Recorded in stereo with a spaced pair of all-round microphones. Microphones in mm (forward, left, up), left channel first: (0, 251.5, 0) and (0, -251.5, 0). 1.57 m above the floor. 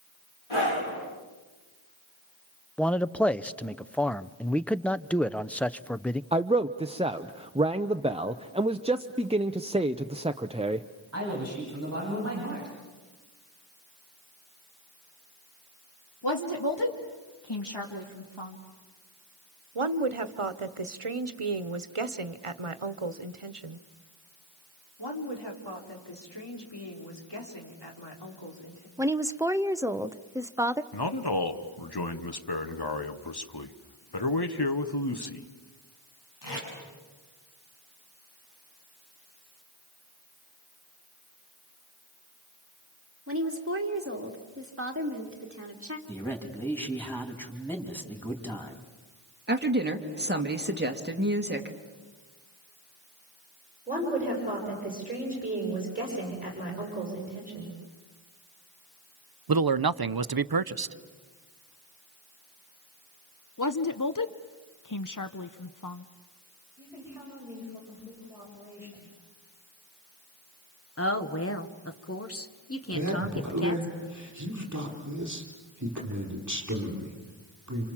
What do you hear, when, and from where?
0.5 s a scream: 65° left (ahead or behind), 6.5 m
2.8 s a man speaking: 5° left (ahead or behind), 0.5 m
6.3 s a man speaking: 10° right (ahead or behind), 0.6 m
11.1 s a man speaking: 30° right (ahead or behind), 10 m
16.2 s a woman speaking: 55° left (ahead or behind), 2.5 m
19.8 s a woman speaking: 80° right, 1.1 m
25.0 s a woman speaking: 55° left (ahead or behind), 4 m
29.0 s a woman speaking: 5° right (ahead or behind), 0.7 m
30.9 s a man speaking: 50° left (ahead or behind), 1.3 m
36.4 s tape being pulled: 50° left (ahead or behind), 7 m
43.3 s a woman speaking: 25° right (ahead or behind), 3 m
46.1 s a man speaking: 5° left (ahead or behind), 3.5 m
49.5 s a woman speaking: 20° right (ahead or behind), 2 m
53.9 s a woman speaking: 15° right (ahead or behind), 6 m
59.5 s a man speaking: 45° right (ahead or behind), 0.6 m
63.6 s a woman speaking: 40° left (ahead or behind), 0.8 m
66.8 s a woman speaking: 5° right (ahead or behind), 7 m
71.0 s a woman speaking: 25° left (ahead or behind), 1.5 m
72.9 s a man speaking: 35° right (ahead or behind), 6 m